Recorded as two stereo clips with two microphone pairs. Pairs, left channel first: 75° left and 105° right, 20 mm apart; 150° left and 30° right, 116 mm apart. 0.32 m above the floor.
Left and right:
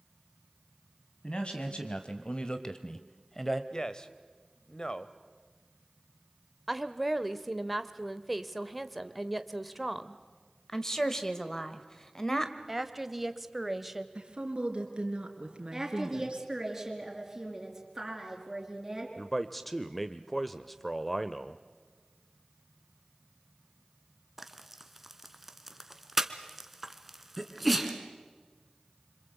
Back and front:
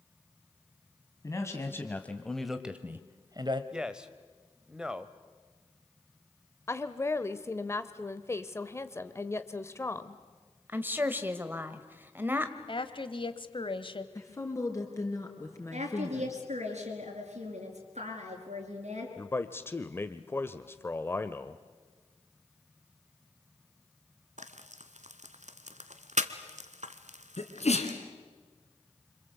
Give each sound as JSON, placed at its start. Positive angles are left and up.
{"t": 1.2, "sound": "a man speaking", "azimuth_deg": 90, "distance_m": 2.0}
{"t": 3.7, "sound": "a man speaking", "azimuth_deg": 50, "distance_m": 1.1}
{"t": 6.7, "sound": "a woman speaking", "azimuth_deg": 155, "distance_m": 1.0}
{"t": 10.7, "sound": "a woman speaking", "azimuth_deg": 35, "distance_m": 1.6}
{"t": 12.7, "sound": "a woman speaking", "azimuth_deg": 170, "distance_m": 1.4}
{"t": 14.2, "sound": "a woman speaking", "azimuth_deg": -145, "distance_m": 4.0}
{"t": 15.7, "sound": "a woman speaking", "azimuth_deg": -30, "distance_m": 5.0}
{"t": 19.2, "sound": "a man speaking", "azimuth_deg": 135, "distance_m": 0.8}
{"t": 24.4, "sound": "frying", "azimuth_deg": -25, "distance_m": 1.3}
{"t": 27.4, "sound": "a sneeze", "azimuth_deg": 165, "distance_m": 3.0}